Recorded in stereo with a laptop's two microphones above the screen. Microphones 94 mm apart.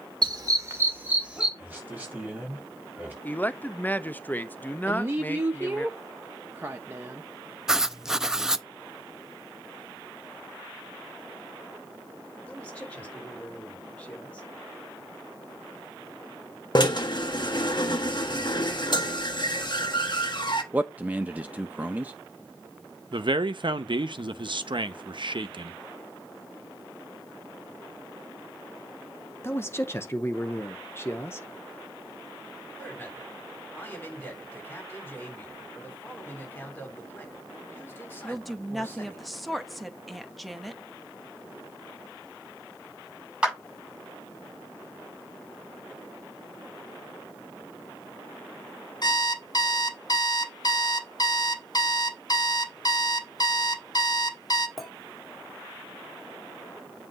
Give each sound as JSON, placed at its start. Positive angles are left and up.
{"t": 0.2, "sound": "a dog barking", "side_deg": -50, "distance_m": 0.9}
{"t": 1.6, "sound": "a man speaking", "side_deg": -20, "distance_m": 3.0}
{"t": 3.2, "sound": "a man speaking", "side_deg": 20, "distance_m": 0.7}
{"t": 4.9, "sound": "a woman speaking", "side_deg": -25, "distance_m": 0.8}
{"t": 7.7, "sound": "writing", "side_deg": -5, "distance_m": 0.5}
{"t": 12.5, "sound": "a man speaking", "side_deg": 15, "distance_m": 3.0}
{"t": 16.8, "sound": "a drill", "side_deg": 50, "distance_m": 1.2}
{"t": 20.7, "sound": "a man speaking", "side_deg": -15, "distance_m": 0.7}
{"t": 23.1, "sound": "a man speaking", "side_deg": -55, "distance_m": 0.7}
{"t": 29.4, "sound": "a man speaking", "side_deg": 25, "distance_m": 0.7}
{"t": 32.8, "sound": "a man speaking", "side_deg": 20, "distance_m": 3.0}
{"t": 38.2, "sound": "a woman speaking", "side_deg": 0, "distance_m": 0.9}
{"t": 43.4, "sound": "a clap", "side_deg": -10, "distance_m": 5.0}
{"t": 49.0, "sound": "an alarm clock", "side_deg": 45, "distance_m": 0.9}
{"t": 54.8, "sound": "a clink", "side_deg": -5, "distance_m": 1.4}